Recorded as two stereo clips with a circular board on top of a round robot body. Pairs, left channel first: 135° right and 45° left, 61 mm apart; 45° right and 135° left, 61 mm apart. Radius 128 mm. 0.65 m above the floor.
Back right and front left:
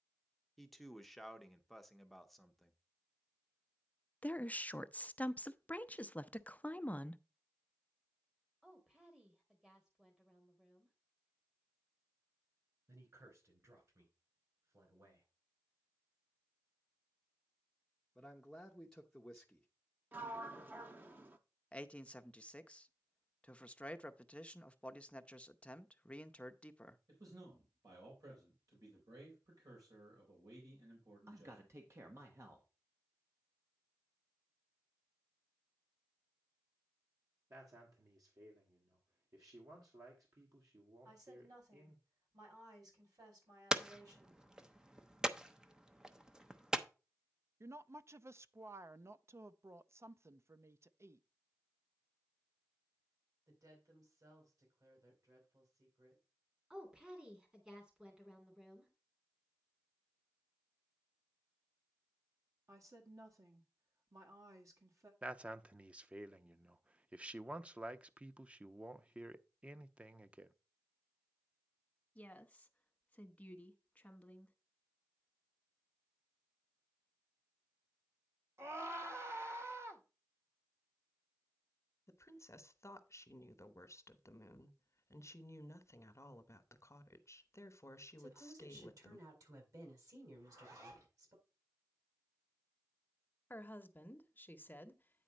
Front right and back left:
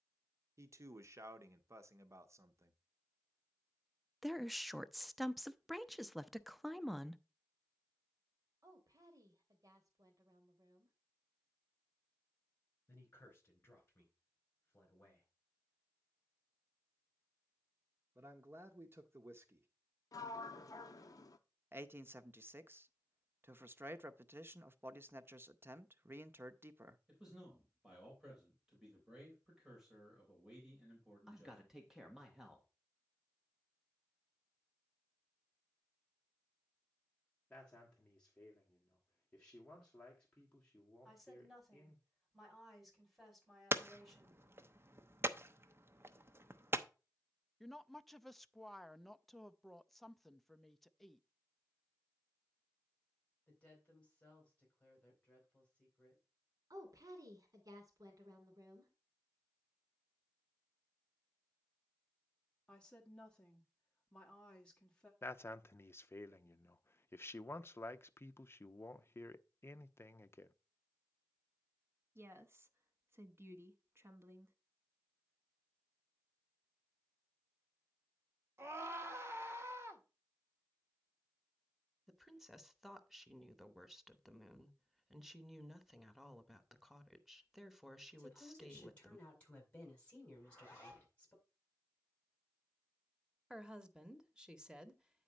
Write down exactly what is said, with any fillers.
He too was shouting and fussing about something. There are short stumps of branches left to climb on. Oh, Patty, the gasp went around the room. Then he cursed and dropped me, fled away. But I'm glad we took the whiskey. eighteen seventy-six. To frustrate repetition of body snatcher's attempt, reinterred deeper. It was known by all present to be the brave precursor of a weighty and important I've got to take care of my health. That's Anthony's failing, you know. If she once likes people, she won't. I said nothing. In. My eyes confessed my admiration. You're not much of a squire not to have brought something for me to eat. The dead themselves declare their dreadful secret. Oh, Patty, the gasp went around the room. I said nothing. My eyes confessed. That's Anthony's failing, you know. If she once likes people, she won't hear anything again. Yes, said Beauty, trembling. The princess thought she knew the worst of the moon, and she knew nothing at all about the cottage. Therefore, she Suppose would stay it with turn them. Turn out to have been a senior, Mister Bennet. Her husband, she said,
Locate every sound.
0.6 s a man speaking: 140° left, 1.1 m
4.2 s a woman speaking: 135° right, 0.7 m
8.6 s a woman speaking: 125° left, 1.7 m
12.9 s a man speaking: 10° left, 4.5 m
18.1 s a man speaking: 145° left, 1.1 m
20.1 s a sliding door: 15° right, 0.6 m
21.7 s a man speaking: 165° left, 0.9 m
27.1 s a man speaking: 55° left, 3.5 m
31.3 s a man speaking: 55° left, 1.6 m
37.5 s a man speaking: 30° left, 1.8 m
41.0 s a woman speaking: 45° left, 5.5 m
43.7 s hammering: 120° left, 0.9 m
47.6 s a woman speaking: 40° left, 0.7 m
53.5 s a woman speaking: 25° left, 3.5 m
56.7 s a woman speaking: 120° left, 2.5 m
62.7 s a woman speaking: 25° left, 1.5 m
65.2 s a man speaking: 15° right, 0.8 m
72.2 s a woman speaking: 165° left, 1.3 m
78.6 s a scream: 85° left, 2.0 m
82.1 s a woman speaking: 140° right, 1.2 m
88.2 s a woman speaking: 25° left, 4 m
90.3 s a zipper: 15° left, 5.5 m
93.5 s a woman speaking: 155° right, 1.2 m